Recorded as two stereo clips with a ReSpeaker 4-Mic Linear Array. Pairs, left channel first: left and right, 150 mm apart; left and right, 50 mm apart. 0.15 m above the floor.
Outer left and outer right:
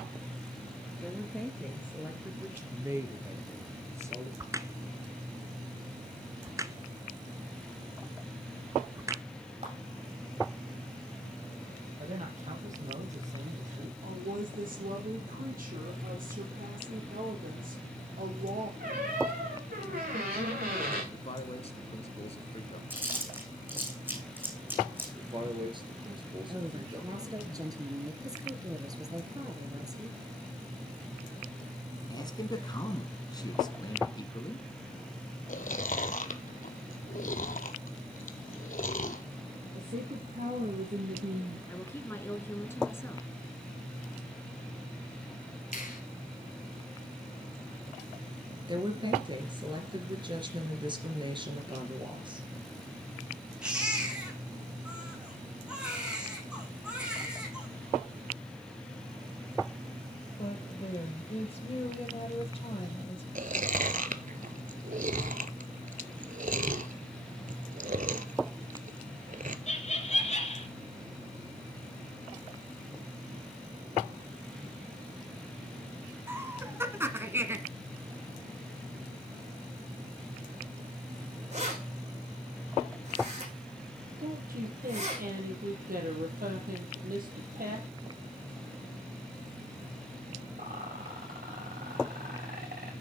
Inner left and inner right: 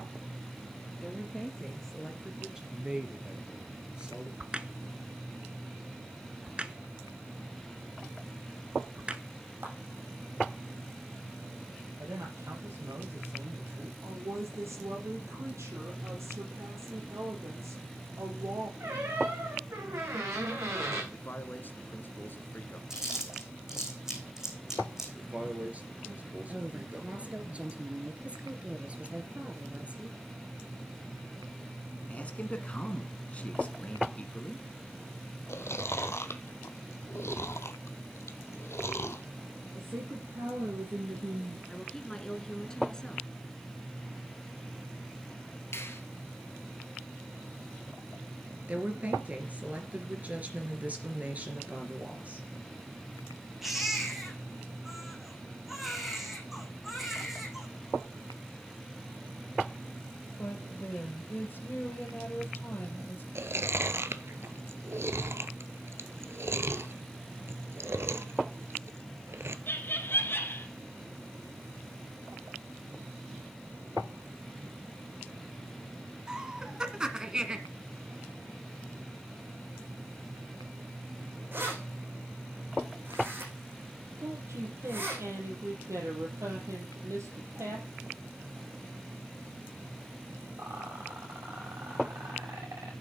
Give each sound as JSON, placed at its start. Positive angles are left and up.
{"t": 1.0, "sound": "a woman speaking", "side_deg": 0, "distance_m": 2.5}
{"t": 2.7, "sound": "a man speaking", "side_deg": -20, "distance_m": 2.5}
{"t": 4.4, "sound": "a crack", "side_deg": -20, "distance_m": 0.6}
{"t": 9.6, "sound": "a clap", "side_deg": -50, "distance_m": 6.5}
{"t": 12.0, "sound": "a man speaking", "side_deg": -55, "distance_m": 4.5}
{"t": 14.0, "sound": "a woman speaking", "side_deg": -70, "distance_m": 4.5}
{"t": 18.8, "sound": "a squeak", "side_deg": -80, "distance_m": 4.0}
{"t": 21.1, "sound": "a man speaking", "side_deg": 45, "distance_m": 1.4}
{"t": 22.9, "sound": "chewing", "side_deg": -10, "distance_m": 3.5}
{"t": 25.2, "sound": "a man speaking", "side_deg": -30, "distance_m": 2.0}
{"t": 26.5, "sound": "a woman speaking", "side_deg": -25, "distance_m": 2.0}
{"t": 32.1, "sound": "a man speaking", "side_deg": 30, "distance_m": 1.2}
{"t": 35.5, "sound": "chewing", "side_deg": 65, "distance_m": 0.8}
{"t": 39.8, "sound": "a woman speaking", "side_deg": -50, "distance_m": 2.5}
{"t": 41.7, "sound": "a woman speaking", "side_deg": 15, "distance_m": 1.5}
{"t": 45.7, "sound": "a finger snap", "side_deg": 65, "distance_m": 2.0}
{"t": 48.7, "sound": "a woman speaking", "side_deg": -30, "distance_m": 3.0}
{"t": 53.6, "sound": "a baby crying", "side_deg": -5, "distance_m": 3.0}
{"t": 60.4, "sound": "a woman speaking", "side_deg": 35, "distance_m": 4.5}
{"t": 63.4, "sound": "chewing", "side_deg": -65, "distance_m": 0.6}
{"t": 69.7, "sound": "laughter", "side_deg": 50, "distance_m": 2.0}
{"t": 76.3, "sound": "laughter", "side_deg": -15, "distance_m": 1.3}
{"t": 81.5, "sound": "keys jangling", "side_deg": -50, "distance_m": 6.0}
{"t": 84.2, "sound": "a woman speaking", "side_deg": -75, "distance_m": 4.5}
{"t": 90.6, "sound": "a rattle", "side_deg": -85, "distance_m": 7.0}